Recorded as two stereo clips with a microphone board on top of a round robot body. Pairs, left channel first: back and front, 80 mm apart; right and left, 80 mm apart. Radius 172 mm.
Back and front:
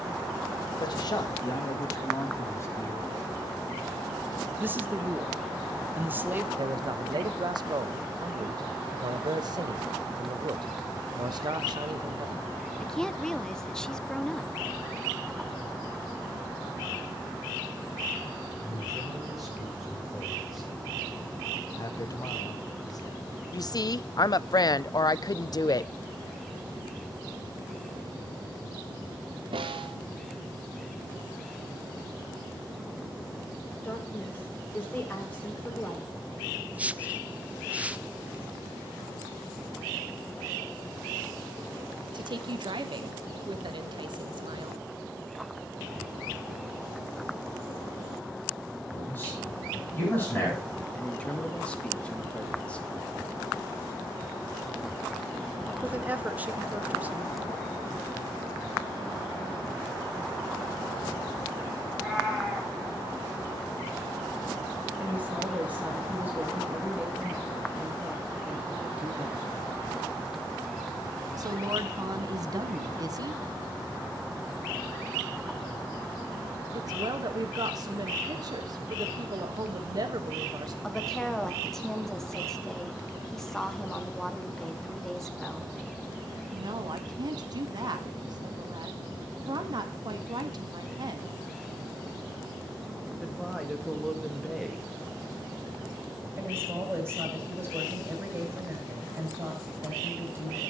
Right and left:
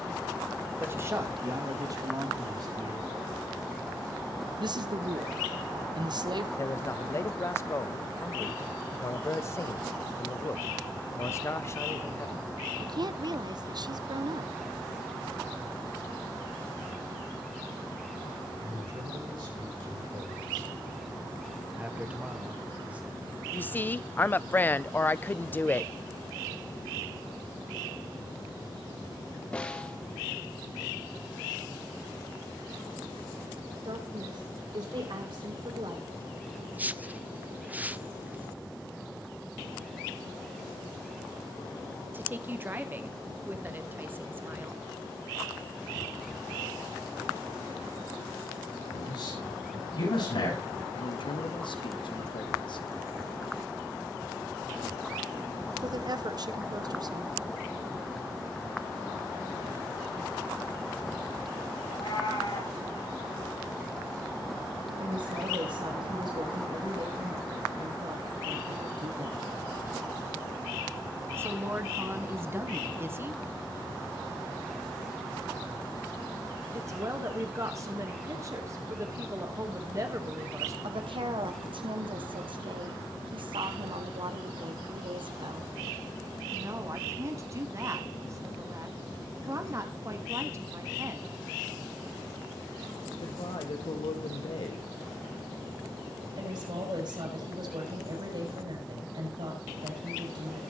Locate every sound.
0.8 s a man speaking: 155° left, 2.0 m; by 3.3 s 120° left, 4 m
4.6 s a man speaking: 65° left, 1.4 m
6.6 s a man speaking: 35° right, 0.9 m
12.8 s a woman speaking: 100° left, 0.7 m
18.6 s a man speaking: 90° left, 8 m
21.8 s a man speaking: 160° left, 1.1 m
23.5 s a woman speaking: 155° right, 0.6 m
29.5 s a snare drum: 15° right, 0.7 m
33.8 s a woman speaking: 110° left, 7 m
36.7 s a whoosh: 50° left, 0.7 m
42.1 s a woman speaking: 25° left, 1.6 m
48.9 s a man speaking: 115° right, 10 m
51.0 s a man speaking: 105° right, 2 m
55.8 s a woman speaking: 70° left, 1.3 m
61.8 s a cat meowing: 95° right, 8.5 m
65.0 s a woman speaking: 70° left, 3 m
71.4 s a woman speaking: 30° left, 1.4 m
76.7 s a woman speaking: 40° left, 1.6 m
80.8 s a woman speaking: 95° left, 2 m
86.5 s a woman speaking: 35° left, 1.5 m
93.2 s a woman speaking: 90° right, 1.9 m
96.3 s a woman speaking: 65° left, 8.5 m